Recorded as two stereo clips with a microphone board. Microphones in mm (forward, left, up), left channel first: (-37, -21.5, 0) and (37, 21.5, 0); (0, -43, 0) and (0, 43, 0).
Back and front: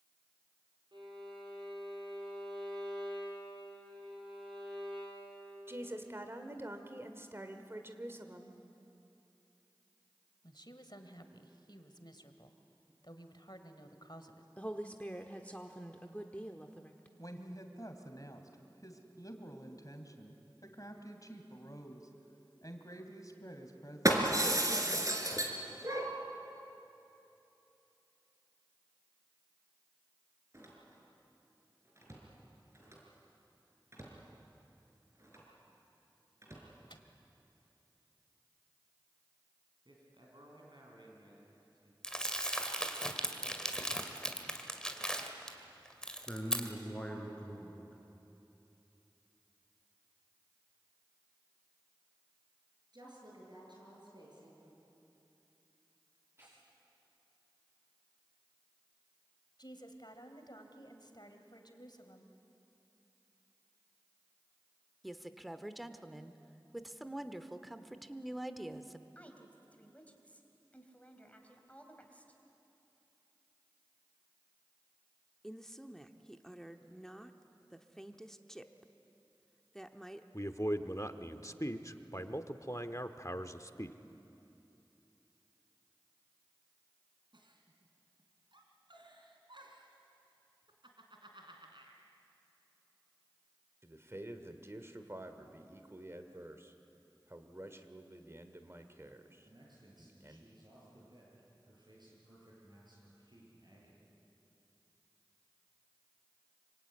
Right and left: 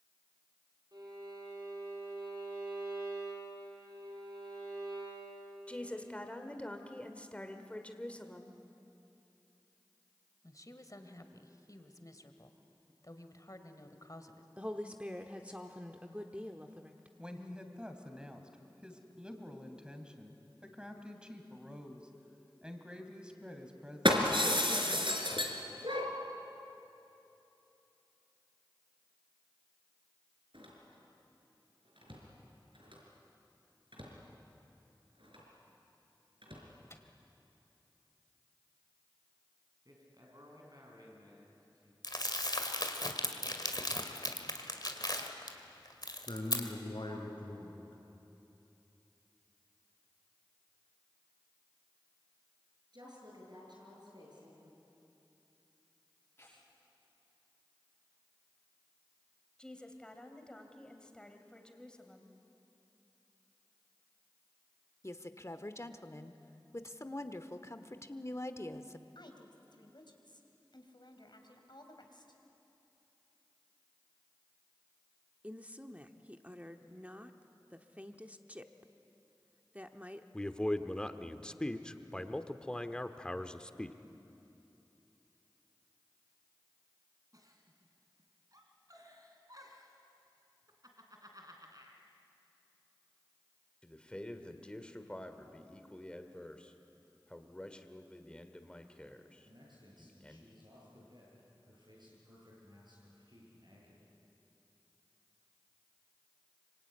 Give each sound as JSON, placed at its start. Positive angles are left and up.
{"t": 0.9, "sound": "a violin", "azimuth_deg": 55, "distance_m": 7.0}
{"t": 5.7, "sound": "a woman speaking", "azimuth_deg": -20, "distance_m": 1.8}
{"t": 10.4, "sound": "a woman speaking", "azimuth_deg": -130, "distance_m": 1.9}
{"t": 14.6, "sound": "a woman speaking", "azimuth_deg": 150, "distance_m": 1.0}
{"t": 17.2, "sound": "a woman speaking", "azimuth_deg": 170, "distance_m": 2.5}
{"t": 24.1, "sound": "breaking glass", "azimuth_deg": 80, "distance_m": 3.0}
{"t": 30.5, "sound": "a door slam", "azimuth_deg": 85, "distance_m": 5.0}
{"t": 36.9, "sound": "a microwave", "azimuth_deg": -145, "distance_m": 1.6}
{"t": 39.9, "sound": "a man speaking", "azimuth_deg": 50, "distance_m": 4.5}
{"t": 42.0, "sound": "crumpling", "azimuth_deg": -70, "distance_m": 2.0}
{"t": 46.3, "sound": "a man speaking", "azimuth_deg": -70, "distance_m": 5.0}
{"t": 52.9, "sound": "a woman speaking", "azimuth_deg": 60, "distance_m": 7.5}
{"t": 56.4, "sound": "tearing paper", "azimuth_deg": -30, "distance_m": 8.5}
{"t": 59.6, "sound": "a woman speaking", "azimuth_deg": -170, "distance_m": 2.5}
{"t": 65.0, "sound": "a woman speaking", "azimuth_deg": -60, "distance_m": 1.1}
{"t": 69.2, "sound": "a woman speaking", "azimuth_deg": -75, "distance_m": 3.5}
{"t": 75.4, "sound": "a woman speaking", "azimuth_deg": 135, "distance_m": 1.0}
{"t": 80.3, "sound": "a man speaking", "azimuth_deg": -165, "distance_m": 1.0}
{"t": 87.3, "sound": "a giggle", "azimuth_deg": 45, "distance_m": 3.0}
{"t": 93.8, "sound": "a man speaking", "azimuth_deg": -15, "distance_m": 1.7}
{"t": 99.5, "sound": "a man speaking", "azimuth_deg": 60, "distance_m": 9.5}